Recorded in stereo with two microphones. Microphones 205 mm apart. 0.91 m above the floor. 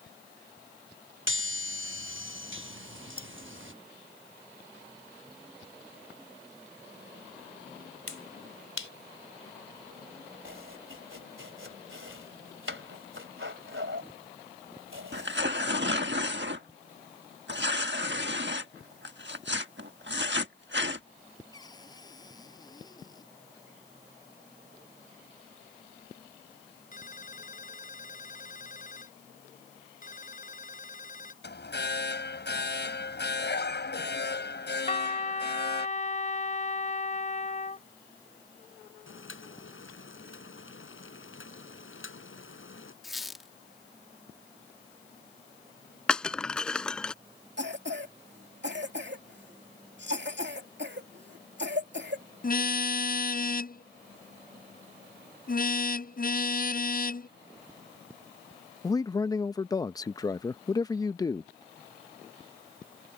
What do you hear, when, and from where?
1.3 s a chime: 75° right (ahead or behind)
3.2 s cutlery clinking: 50° left (ahead or behind)
8.1 s a finger snap: 80° left
10.4 s chopping: 75° right (ahead or behind)
15.1 s tearing paper: 65° right (ahead or behind)
21.5 s a cupboard door: 20° left (ahead or behind)
26.9 s a ringtone: 40° left (ahead or behind)
31.4 s an alarm: 60° left (ahead or behind)
34.9 s a trumpet: 35° left (ahead or behind)
39.1 s boiling: 80° left
43.0 s a squeak: centre (ahead or behind)
46.1 s breaking glass: 5° left (ahead or behind)
47.6 s a cough: 65° right (ahead or behind)
52.4 s a car horn: 45° left (ahead or behind)
58.8 s a man speaking: 20° left (ahead or behind)